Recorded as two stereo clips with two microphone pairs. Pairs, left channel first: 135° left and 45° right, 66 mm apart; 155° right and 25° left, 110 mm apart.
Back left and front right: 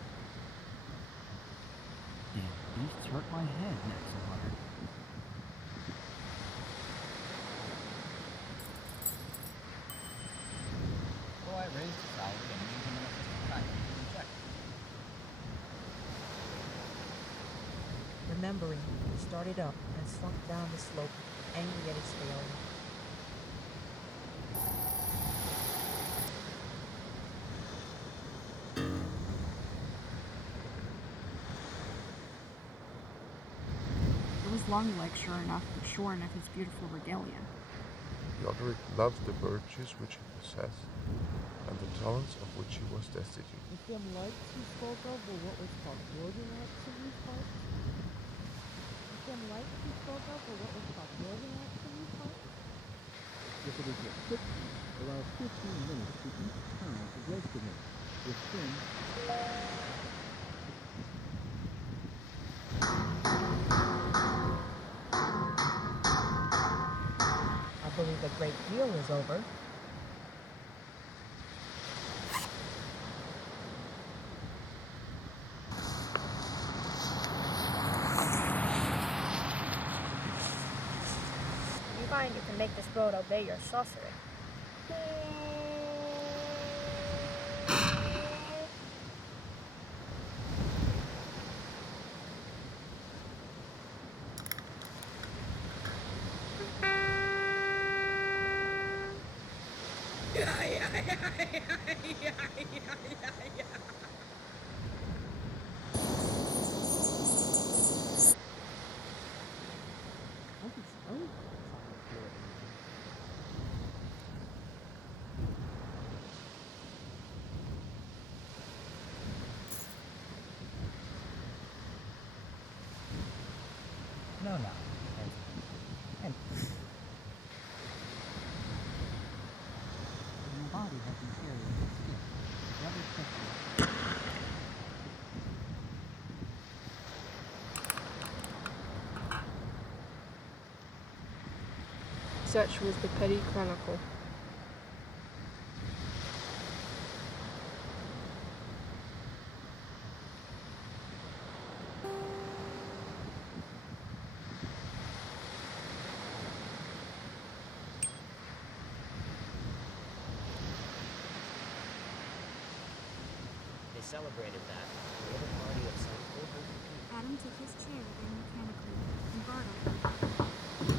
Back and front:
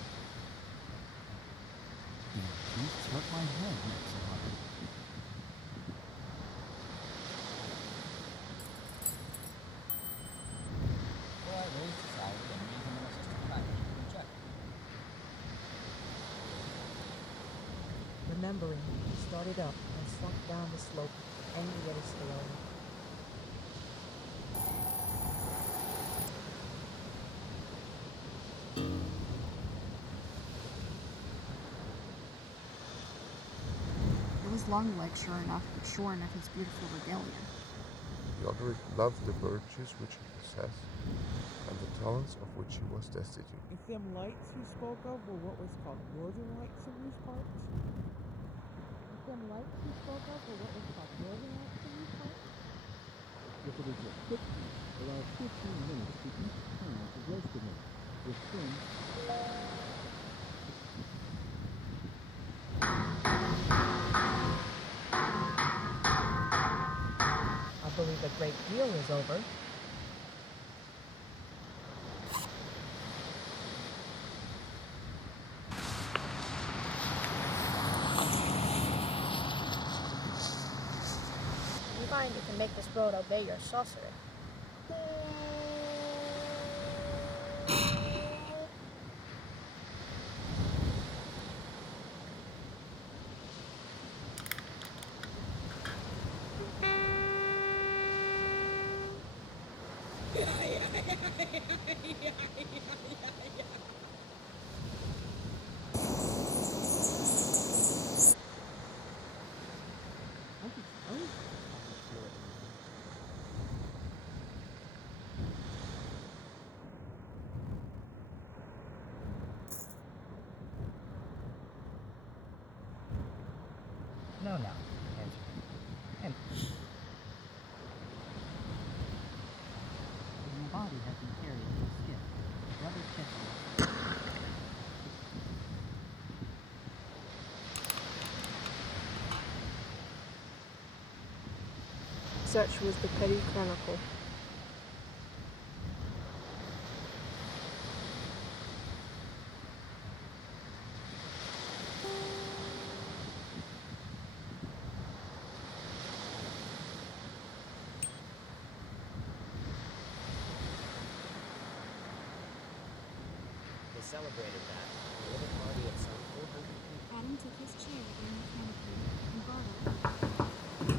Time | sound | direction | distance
2.3 | a man speaking | 70° left | ?
8.6 | keys jangling | 105° left | ?
9.9 | a chime | 130° right | ?
11.5 | a man speaking | 155° right | ?
18.3 | a woman speaking | 135° right | ?
24.5 | a hiss | 135° left | ?
28.8 | a piano | 135° right | ?
34.4 | a woman speaking | 75° left | ?
38.4 | a man speaking | 20° left | ?
43.7 | a woman speaking | 135° left | ?
49.1 | a woman speaking | 65° left | ?
53.6 | a man speaking | 45° left | ?
59.2 | a ringtone | 15° left | ?
62.8 | hammering | 125° left | ?
67.8 | a woman speaking | 30° right | ?
72.3 | a zipper | 45° left | ?
75.7 | footsteps | 110° left | ?
81.9 | a woman speaking | 15° right | ?
84.9 | a shout | 110° right | ?
87.7 | an explosion | 30° left | ?
94.4 | crushing | 65° right | ?
96.6 | a trumpet | 160° right | ?
100.3 | laughter | 40° left | ?
105.9 | a bird | 140° left | ?
110.6 | a man speaking | 100° left | ?
119.7 | a dropped coin | 85° left | ?
124.4 | a man speaking | 95° left | ?
126.4 | a whoosh | 175° left | ?
130.5 | a man speaking | 135° left | ?
133.8 | an explosion | 80° left | ?
137.8 | crushing | 10° left | ?
142.5 | a woman speaking | 110° right | ?
152.0 | a guitar | 110° right | ?
158.0 | a bicycle bell | 35° left | ?
163.9 | a man speaking | 60° left | ?
167.1 | a woman speaking | 175° right | ?
169.9 | knocking | 135° left | ?